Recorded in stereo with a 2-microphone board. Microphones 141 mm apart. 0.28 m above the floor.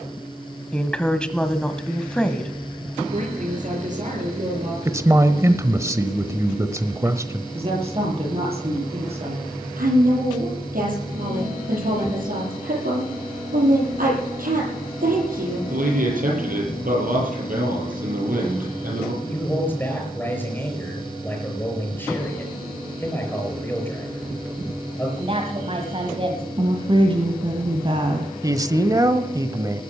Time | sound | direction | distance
0.7 | a woman speaking | 5° left (ahead or behind) | 1.5 m
3.1 | a woman speaking | 60° right (ahead or behind) | 6 m
4.8 | a man speaking | 20° right (ahead or behind) | 1.0 m
7.5 | a woman speaking | 45° right (ahead or behind) | 8 m
9.8 | a woman speaking | 80° right | 10 m
15.7 | a man speaking | 75° right (ahead or behind) | 9 m
19.2 | a man speaking | 15° left (ahead or behind) | 4.5 m
25.2 | a woman speaking | 45° right (ahead or behind) | 1.9 m
26.6 | a woman speaking | 40° right (ahead or behind) | 1.9 m
28.4 | a man speaking | 25° right (ahead or behind) | 1.1 m